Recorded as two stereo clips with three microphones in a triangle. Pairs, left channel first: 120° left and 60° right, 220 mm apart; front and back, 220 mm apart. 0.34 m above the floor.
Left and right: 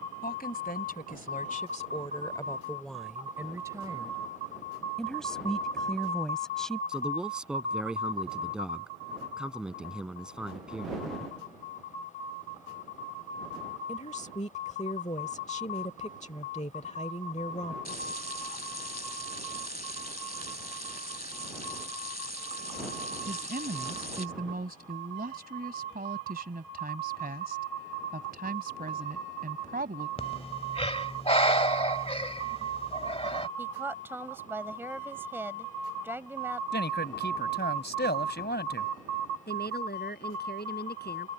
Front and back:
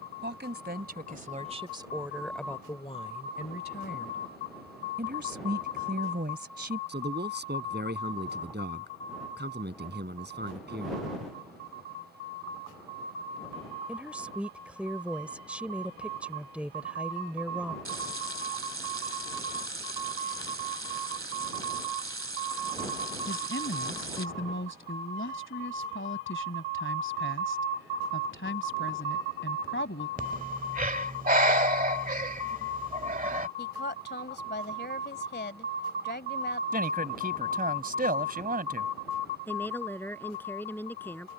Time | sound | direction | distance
0.2 | a woman speaking | 155° left | ?
5.0 | a woman speaking | 155° right | ?
6.9 | a man speaking | 145° right | ?
13.9 | a woman speaking | 100° left | ?
17.9 | frying | 165° left | ?
23.3 | a woman speaking | 15° right | ?
30.2 | breathing | 165° left | ?
33.6 | a woman speaking | 20° left | ?
36.7 | a man speaking | 145° left | ?
39.5 | a woman speaking | 80° left | ?